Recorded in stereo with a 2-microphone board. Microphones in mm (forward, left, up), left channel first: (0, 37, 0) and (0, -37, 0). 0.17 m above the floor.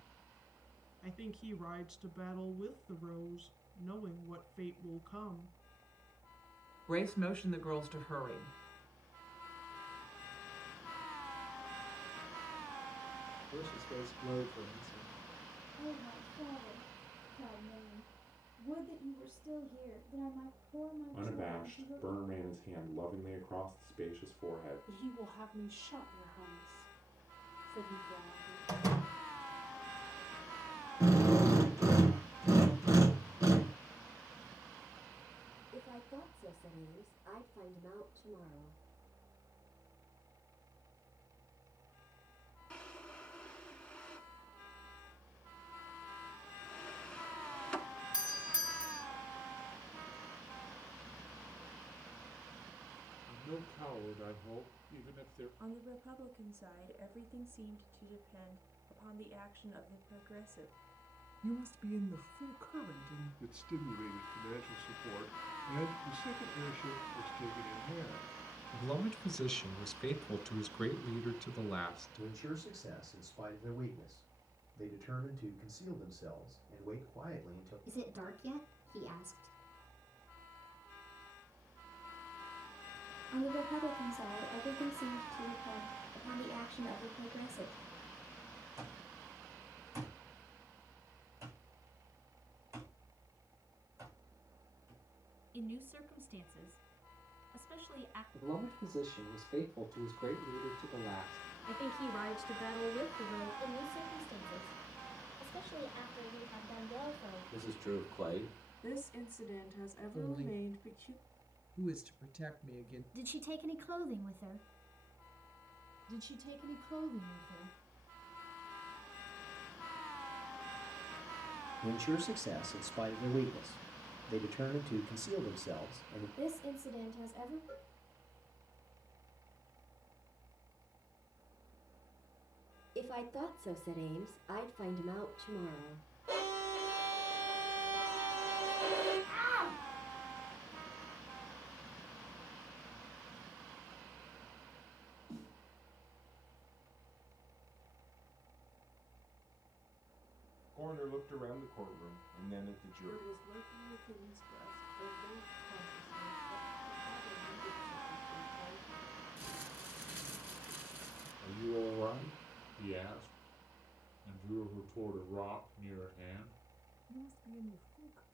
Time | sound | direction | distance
1.0 | a woman speaking | 10° right (ahead or behind) | 2 m
6.9 | a woman speaking | 10° left (ahead or behind) | 1.3 m
13.5 | a man speaking | 50° right (ahead or behind) | 4.5 m
15.8 | a woman speaking | 30° right (ahead or behind) | 4.5 m
21.1 | a man speaking | 35° right (ahead or behind) | 2.5 m
24.9 | a woman speaking | 45° right (ahead or behind) | 4.5 m
28.7 | a door slam | 60° right (ahead or behind) | 3 m
31.0 | a drill | 50° right (ahead or behind) | 1.3 m
35.7 | a woman speaking | 30° right (ahead or behind) | 5.5 m
42.7 | a drawer | 15° left (ahead or behind) | 0.9 m
48.1 | a doorbell | 15° right (ahead or behind) | 1.6 m
53.3 | a man speaking | 60° right (ahead or behind) | 3 m
55.6 | a woman speaking | 40° right (ahead or behind) | 1.9 m
61.4 | a woman speaking | 35° right (ahead or behind) | 1.6 m
63.4 | a man speaking | 15° right (ahead or behind) | 1.4 m
68.7 | a man speaking | 5° left (ahead or behind) | 1.4 m
72.2 | a man speaking | 55° right (ahead or behind) | 5.5 m
77.9 | a woman speaking | 35° right (ahead or behind) | 6 m
83.3 | a woman speaking | 50° right (ahead or behind) | 3.5 m
88.8 | an alarm clock | 45° right (ahead or behind) | 7 m
95.5 | a woman speaking | 30° right (ahead or behind) | 1.4 m
98.3 | a man speaking | 60° right (ahead or behind) | 4 m
101.7 | a woman speaking | 5° right (ahead or behind) | 1.6 m
103.6 | a woman speaking | 70° right (ahead or behind) | 3 m
107.5 | a man speaking | 50° right (ahead or behind) | 4 m
108.8 | a woman speaking | 20° left (ahead or behind) | 1.4 m
110.1 | a woman speaking | 20° right (ahead or behind) | 2 m
113.1 | a woman speaking | 35° right (ahead or behind) | 1.4 m
116.1 | a woman speaking | 65° right (ahead or behind) | 3 m
121.8 | a man speaking | 50° right (ahead or behind) | 3 m
126.4 | a woman speaking | 50° right (ahead or behind) | 4.5 m
127.7 | a cowbell | 35° right (ahead or behind) | 8.5 m
132.9 | a woman speaking | 65° right (ahead or behind) | 3 m
136.3 | a violin | 35° right (ahead or behind) | 3.5 m
139.3 | a shout | 20° right (ahead or behind) | 1.4 m
145.3 | a snare drum | 50° right (ahead or behind) | 5.5 m
150.8 | a man speaking | 40° right (ahead or behind) | 5.5 m
153.1 | a woman speaking | 35° right (ahead or behind) | 7.5 m
159.4 | crumpling | 30° right (ahead or behind) | 2.0 m
161.4 | a man speaking | 45° right (ahead or behind) | 4.5 m
167.1 | a woman speaking | 40° right (ahead or behind) | 9 m